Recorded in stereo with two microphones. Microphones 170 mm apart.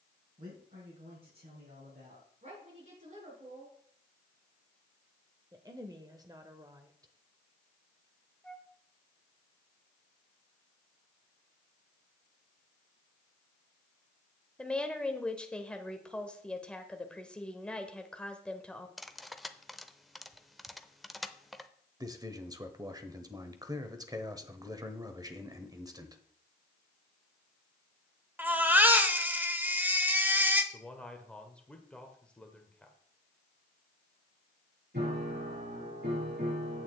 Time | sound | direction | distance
0.4 | a man speaking | 60° right (ahead or behind) | 2.5 m
2.4 | a woman speaking | 45° right (ahead or behind) | 5 m
5.5 | a woman speaking | 20° right (ahead or behind) | 0.8 m
8.4 | a flute | 5° left (ahead or behind) | 1.2 m
14.6 | a woman speaking | 5° left (ahead or behind) | 1.1 m
19.0 | cutlery clinking | centre (ahead or behind) | 0.6 m
22.0 | a man speaking | 20° right (ahead or behind) | 1.1 m
28.4 | a baby crying | 10° right (ahead or behind) | 0.9 m
30.7 | a man speaking | 5° left (ahead or behind) | 1.4 m
34.9 | a piano | 75° right (ahead or behind) | 5.5 m